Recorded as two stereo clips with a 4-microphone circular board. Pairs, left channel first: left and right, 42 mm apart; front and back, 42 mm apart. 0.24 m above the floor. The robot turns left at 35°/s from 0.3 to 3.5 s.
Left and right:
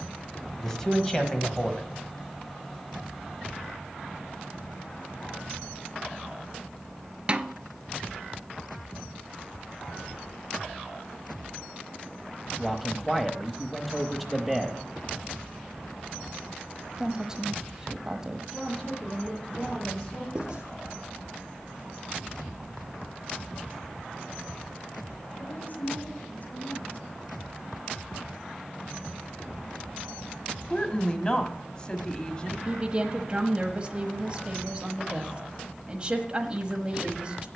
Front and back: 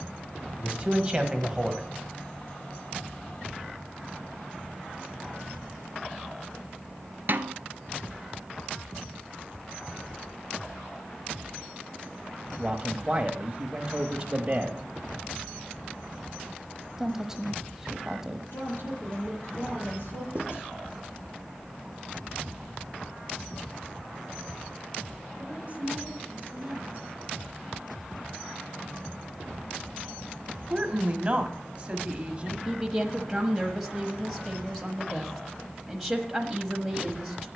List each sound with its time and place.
0.6 s a man speaking: 165° left, 1.4 m; by 1.9 s 120° left, 1.4 m
7.3 s a snare drum: 150° right, 0.5 m
12.6 s a man speaking: 170° left, 0.9 m
17.0 s a woman speaking: 125° right, 1.0 m
18.5 s a woman speaking: 20° left, 5 m
20.4 s writing: 20° right, 3.5 m
25.4 s a woman speaking: 120° left, 3 m
30.7 s a woman speaking: 140° left, 1.3 m
32.6 s a woman speaking: 90° right, 1.2 m